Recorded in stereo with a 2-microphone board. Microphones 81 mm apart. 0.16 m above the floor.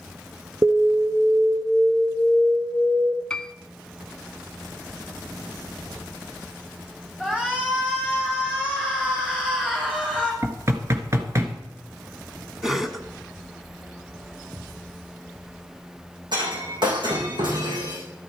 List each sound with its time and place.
0.6 s an alarm: 45° right (ahead or behind), 1.4 m
3.3 s a piano: 10° left (ahead or behind), 0.8 m
7.2 s a shout: 10° right (ahead or behind), 7.5 m
10.4 s knocking: 35° right (ahead or behind), 1.7 m
12.6 s a cough: 5° right (ahead or behind), 1.2 m
16.3 s breaking glass: 65° right (ahead or behind), 6 m